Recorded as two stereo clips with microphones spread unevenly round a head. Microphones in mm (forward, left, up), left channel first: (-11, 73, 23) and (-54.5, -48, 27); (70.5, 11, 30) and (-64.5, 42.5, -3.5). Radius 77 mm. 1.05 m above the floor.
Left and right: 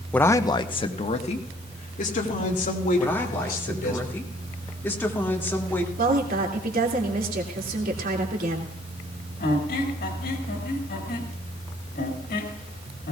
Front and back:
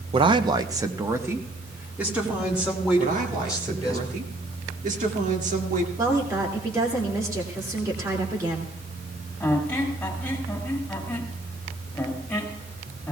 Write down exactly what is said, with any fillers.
What I'd like, said Dorothy, is to find some way to... What I'd like, said Dorothy, is to find some way... Well, he thought, if he does any mischief, he'll soon get tied up again.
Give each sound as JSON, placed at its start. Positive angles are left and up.
{"t": 0.1, "sound": "a man speaking", "azimuth_deg": 145, "distance_m": 0.8}
{"t": 3.0, "sound": "a man speaking", "azimuth_deg": 145, "distance_m": 2.5}
{"t": 6.0, "sound": "a woman speaking", "azimuth_deg": -120, "distance_m": 2.5}
{"t": 9.4, "sound": "a squeak", "azimuth_deg": 70, "distance_m": 2.5}